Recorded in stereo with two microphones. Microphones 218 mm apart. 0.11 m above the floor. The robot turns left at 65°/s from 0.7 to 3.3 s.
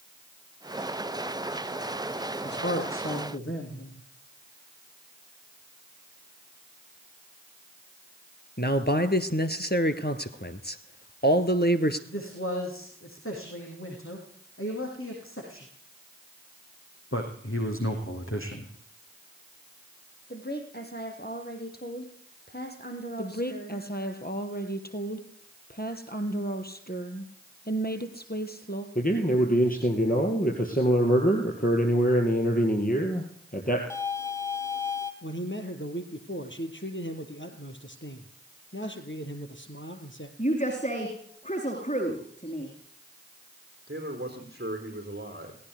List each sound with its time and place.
2.4 s a man speaking: 130° left, 7 m; by 4.0 s 75° left, 7 m
8.6 s a man speaking: 50° left (ahead or behind), 1.7 m
12.1 s a man speaking: 75° left (ahead or behind), 6 m
17.1 s a man speaking: 75° left (ahead or behind), 5 m
20.3 s a woman speaking: 45° left (ahead or behind), 4.5 m
23.2 s a woman speaking: 45° left (ahead or behind), 2.5 m
28.9 s a man speaking: 40° left (ahead or behind), 3 m
33.9 s a violin: 15° left (ahead or behind), 1.5 m
35.2 s a man speaking: 60° left (ahead or behind), 3 m
40.4 s a woman speaking: 35° left (ahead or behind), 6.5 m
43.9 s a man speaking: 50° right (ahead or behind), 5.5 m